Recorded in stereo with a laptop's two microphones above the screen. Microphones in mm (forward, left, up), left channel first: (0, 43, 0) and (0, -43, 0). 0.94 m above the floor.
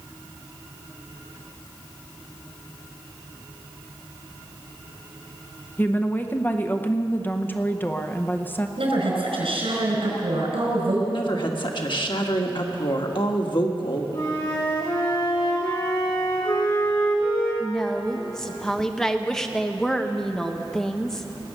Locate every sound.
5.8 s a woman speaking: 20° left (ahead or behind), 0.7 m
8.8 s a woman speaking: 85° right, 5 m
11.1 s a woman speaking: 60° left (ahead or behind), 1.5 m
14.1 s a flute: 50° left (ahead or behind), 3 m
17.6 s a woman speaking: 5° left (ahead or behind), 0.7 m